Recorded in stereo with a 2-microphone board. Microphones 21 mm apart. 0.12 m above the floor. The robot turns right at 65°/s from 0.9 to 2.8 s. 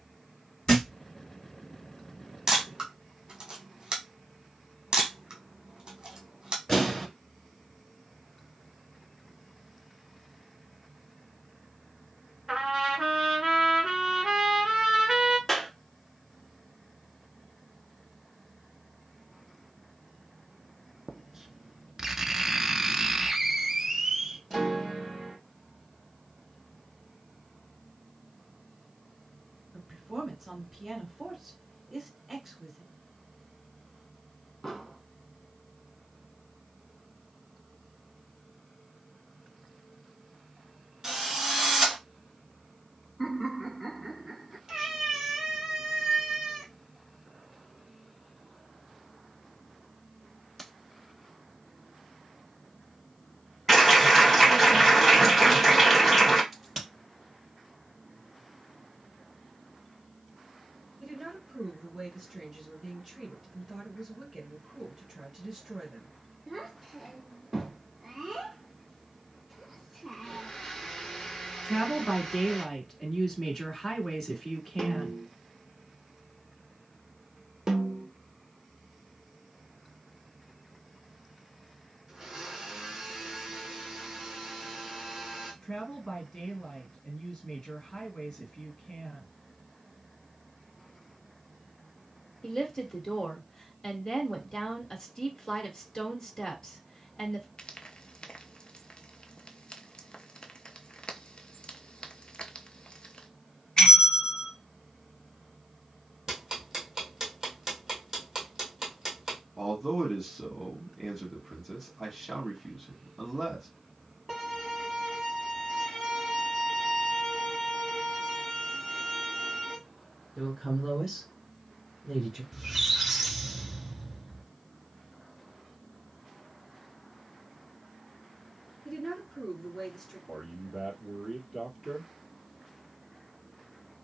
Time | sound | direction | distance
0.7 | a thud | 45° left (ahead or behind) | 2 m
2.5 | a camera shutter | 15° right (ahead or behind) | 1.4 m
6.7 | an explosion | 20° left (ahead or behind) | 1.5 m
12.5 | a trumpet | 25° right (ahead or behind) | 0.9 m
15.5 | a clap | 15° left (ahead or behind) | 1.3 m
21.1 | writing | 15° right (ahead or behind) | 0.5 m
24.5 | a piano | 5° left (ahead or behind) | 2.5 m
29.7 | a woman speaking | 10° right (ahead or behind) | 1.2 m
34.6 | an explosion | 20° left (ahead or behind) | 1.7 m
41.0 | a drill | 25° right (ahead or behind) | 1.9 m
43.2 | laughter | 20° left (ahead or behind) | 1.7 m
44.7 | a cat meowing | 15° right (ahead or behind) | 1.7 m
50.6 | keys jangling | 20° left (ahead or behind) | 0.8 m
53.7 | a clap | 5° left (ahead or behind) | 3 m
56.5 | a crack | 5° right (ahead or behind) | 3 m
61.0 | a woman speaking | 10° left (ahead or behind) | 2.5 m
66.5 | a child speaking | 5° right (ahead or behind) | 1.6 m
70.1 | a blender | 35° left (ahead or behind) | 1.7 m
71.7 | a woman speaking | 20° left (ahead or behind) | 1.1 m
74.8 | a snare drum | 30° left (ahead or behind) | 1.6 m
77.7 | a snare drum | 25° right (ahead or behind) | 0.9 m
82.1 | a blender | 30° right (ahead or behind) | 1.9 m
85.6 | a woman speaking | 35° left (ahead or behind) | 2.0 m
92.4 | a woman speaking | 35° left (ahead or behind) | 1.4 m
97.6 | frying | 55° left (ahead or behind) | 0.6 m
103.8 | a bell | 35° left (ahead or behind) | 1.9 m
106.3 | ticking | 15° right (ahead or behind) | 1.7 m
109.6 | a man speaking | 10° left (ahead or behind) | 2.5 m
114.3 | a violin | 10° left (ahead or behind) | 2 m
120.4 | a woman speaking | 10° right (ahead or behind) | 1.5 m
122.5 | a squeak | 10° right (ahead or behind) | 0.9 m
128.8 | a woman speaking | 15° left (ahead or behind) | 1.6 m
130.3 | a man speaking | 10° left (ahead or behind) | 2.5 m